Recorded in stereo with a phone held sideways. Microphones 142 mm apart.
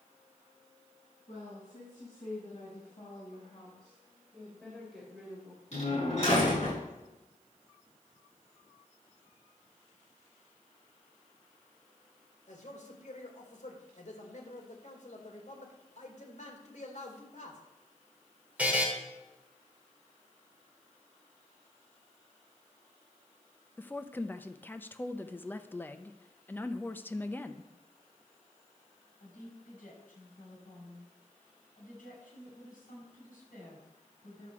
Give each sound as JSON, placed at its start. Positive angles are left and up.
{"t": 1.3, "sound": "a woman speaking", "side_deg": 55, "distance_m": 6.5}
{"t": 5.7, "sound": "a door slam", "side_deg": 50, "distance_m": 6.5}
{"t": 12.5, "sound": "a man speaking", "side_deg": 60, "distance_m": 2.5}
{"t": 18.6, "sound": "a buzzer", "side_deg": -10, "distance_m": 1.7}
{"t": 23.8, "sound": "a woman speaking", "side_deg": 15, "distance_m": 0.6}
{"t": 29.2, "sound": "a woman speaking", "side_deg": 70, "distance_m": 6.0}